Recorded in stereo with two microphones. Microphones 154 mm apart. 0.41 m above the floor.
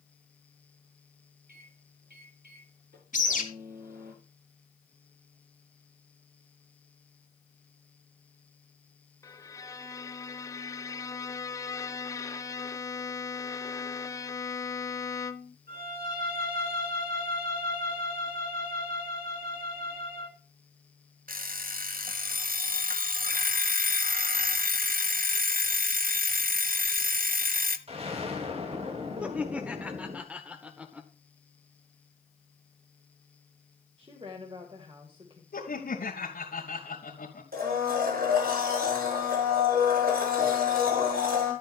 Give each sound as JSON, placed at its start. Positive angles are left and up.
{"t": 1.5, "sound": "a microwave", "side_deg": -85, "distance_m": 7.5}
{"t": 3.1, "sound": "a bird", "side_deg": 55, "distance_m": 3.0}
{"t": 9.2, "sound": "a violin", "side_deg": 20, "distance_m": 0.6}
{"t": 15.7, "sound": "a violin", "side_deg": -75, "distance_m": 9.0}
{"t": 21.3, "sound": "an alarm clock", "side_deg": -65, "distance_m": 0.9}
{"t": 27.9, "sound": "an explosion", "side_deg": -40, "distance_m": 2.5}
{"t": 29.2, "sound": "laughter", "side_deg": -10, "distance_m": 1.1}
{"t": 34.0, "sound": "a woman speaking", "side_deg": -35, "distance_m": 1.8}
{"t": 35.5, "sound": "laughter", "side_deg": 70, "distance_m": 3.0}
{"t": 37.5, "sound": "a blender", "side_deg": -75, "distance_m": 6.0}